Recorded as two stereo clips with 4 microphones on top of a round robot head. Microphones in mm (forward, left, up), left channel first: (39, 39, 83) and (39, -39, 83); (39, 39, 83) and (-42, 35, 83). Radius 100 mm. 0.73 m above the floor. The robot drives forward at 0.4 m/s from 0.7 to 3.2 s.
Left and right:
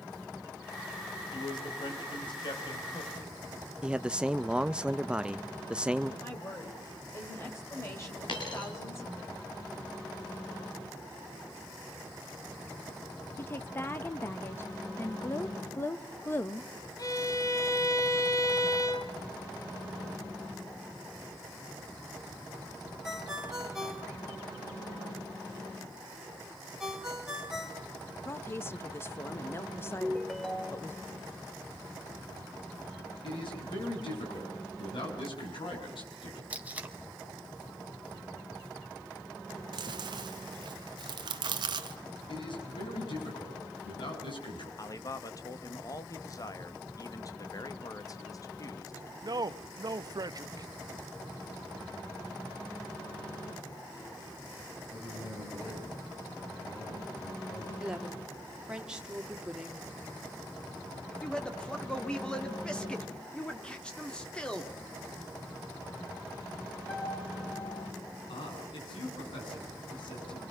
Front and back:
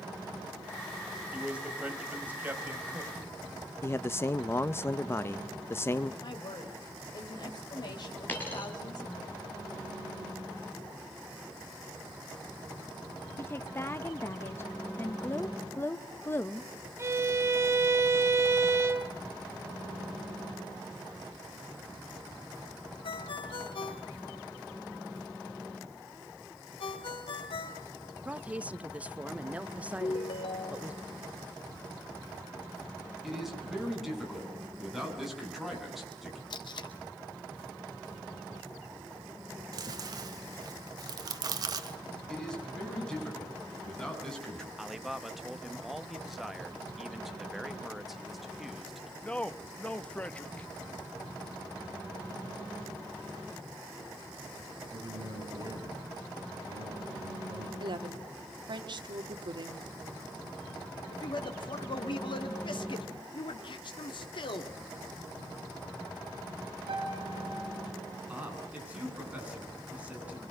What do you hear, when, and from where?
1.3 s a man speaking: 105° left, 4 m; by 3.1 s 115° left, 4 m
3.8 s a man speaking: 20° right, 0.6 m
6.2 s a woman speaking: 35° left, 3 m
8.3 s a dropped coin: 70° left, 6 m
13.4 s a woman speaking: 45° left, 1.0 m
17.0 s a violin: 130° left, 2.5 m
23.0 s a ringtone: 5° right, 3 m
28.2 s a woman speaking: 120° left, 0.9 m
30.0 s a ringtone: 5° left, 1.8 m
33.2 s a man speaking: 95° left, 8 m
36.5 s tape being pulled: 20° right, 2.5 m
39.7 s chewing: 130° right, 0.8 m
42.3 s a man speaking: 85° left, 8.5 m
44.8 s a man speaking: 95° left, 1.5 m
49.2 s a man speaking: 70° right, 0.9 m
54.9 s a man speaking: 140° left, 6.5 m
57.8 s a woman speaking: 170° right, 2 m
61.1 s a man speaking: 10° left, 1.8 m
66.9 s a piano: 165° left, 5.5 m
68.3 s a man speaking: 110° left, 9.5 m